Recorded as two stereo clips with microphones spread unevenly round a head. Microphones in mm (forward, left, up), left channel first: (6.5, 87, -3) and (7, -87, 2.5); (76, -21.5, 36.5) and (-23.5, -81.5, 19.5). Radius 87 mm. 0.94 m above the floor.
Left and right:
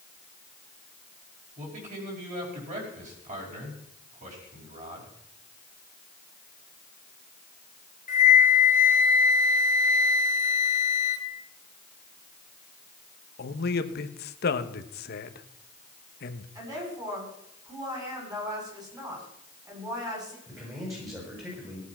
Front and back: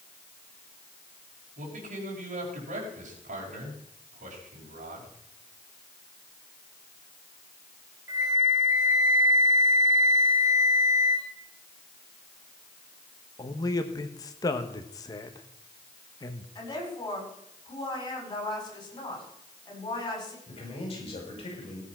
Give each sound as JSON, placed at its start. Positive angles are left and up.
{"t": 1.6, "sound": "a man speaking", "azimuth_deg": -140, "distance_m": 5.0}
{"t": 8.1, "sound": "a flute", "azimuth_deg": 140, "distance_m": 1.6}
{"t": 13.4, "sound": "a man speaking", "azimuth_deg": 95, "distance_m": 1.1}
{"t": 16.6, "sound": "a woman speaking", "azimuth_deg": -20, "distance_m": 7.5}
{"t": 20.5, "sound": "a man speaking", "azimuth_deg": -15, "distance_m": 6.5}